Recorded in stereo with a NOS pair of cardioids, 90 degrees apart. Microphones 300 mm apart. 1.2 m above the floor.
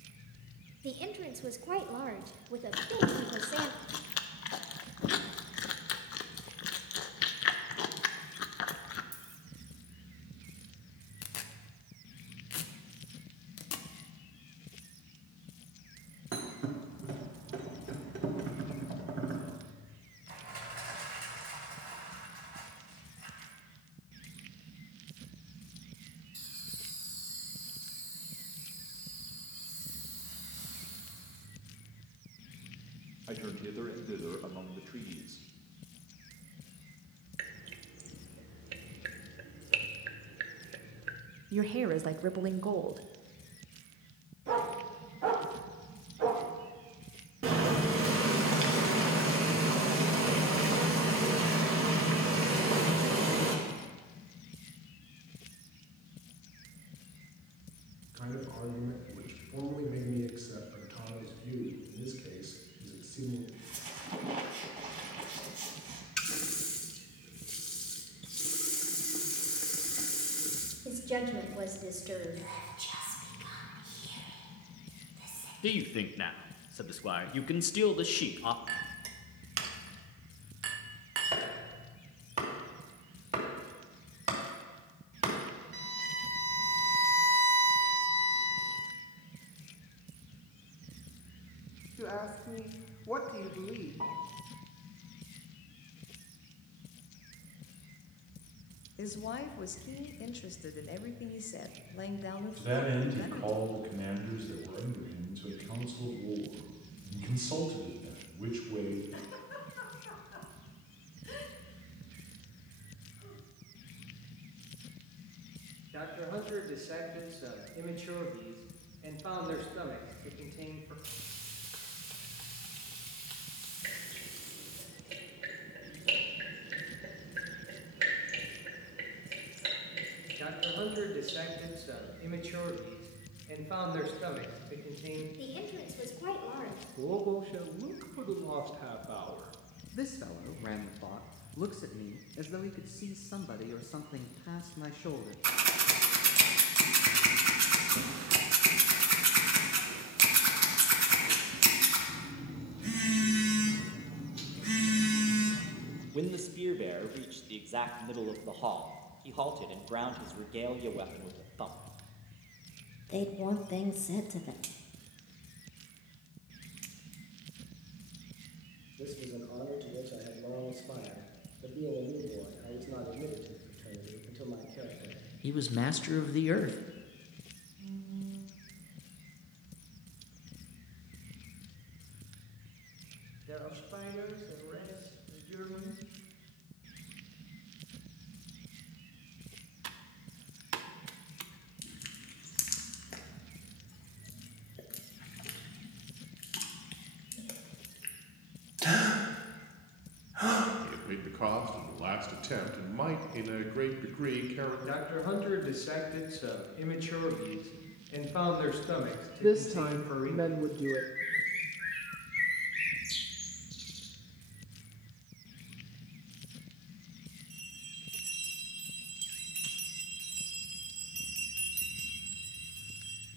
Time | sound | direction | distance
0.8 | a woman speaking | 35° right | 0.6 m
2.7 | chewing | 55° left | 0.6 m
9.1 | a dropped coin | 45° right | 2 m
11.2 | tearing paper | 60° left | 0.6 m
16.3 | a thud | 45° right | 1.6 m
20.3 | crushing | 35° right | 2.5 m
26.3 | laughter | 25° right | 2.5 m
33.3 | a man speaking | 10° right | 1.1 m
37.4 | dripping | 55° right | 0.6 m
41.5 | a woman speaking | 50° right | 0.6 m
44.5 | a dog barking | 55° right | 1.7 m
47.4 | boiling | 45° right | 1.3 m
58.1 | a man speaking | 30° right | 3 m
63.5 | a squeak | 30° right | 3 m
66.2 | a running tap | 5° left | 1.1 m
70.8 | a woman speaking | 15° right | 1.8 m
72.3 | whispering | 35° right | 2.5 m
75.6 | a man speaking | 55° left | 0.6 m
78.7 | a clink | 50° right | 0.8 m
81.3 | chopping | 25° right | 2.5 m
85.7 | a violin | 30° right | 2.5 m
92.0 | a woman speaking | 5° left | 1.3 m
94.0 | a piano | 20° right | 1.9 m
99.0 | a woman speaking | 40° left | 0.7 m
102.6 | a man speaking | 30° right | 3 m
109.1 | a giggle | 45° left | 1.5 m
115.9 | a man speaking | 50° right | 2 m
121.0 | frying | 30° right | 1.8 m
123.8 | dripping | 60° right | 2.5 m
130.4 | a man speaking | 40° right | 1.6 m
135.4 | a woman speaking | 45° left | 1.4 m
137.0 | a man speaking | 45° right | 0.8 m
139.9 | a man speaking | 45° left | 0.5 m
145.4 | scissors | 65° right | 0.9 m
152.1 | a phone buzzing | 20° right | 2 m
156.1 | a man speaking | 20° right | 0.8 m
163.1 | a woman speaking | 25° left | 0.8 m
164.6 | a crack | 70° right | 0.8 m
169.0 | a man speaking | 55° right | 2 m
175.4 | a man speaking | 40° left | 0.5 m
177.8 | a phone buzzing | 40° right | 1.3 m
183.5 | a woman speaking | 55° right | 1.5 m
189.8 | typing on a keyboard | 65° right | 0.6 m
191.8 | crushing | 35° left | 0.9 m
198.8 | a gasp | 10° right | 2 m
200.8 | a man speaking | 35° right | 1.0 m
204.9 | a man speaking | 60° left | 1.0 m
209.4 | a woman speaking | 15° right | 0.5 m
210.8 | a bird | straight ahead | 1.2 m
217.5 | a bell | 50° right | 1.2 m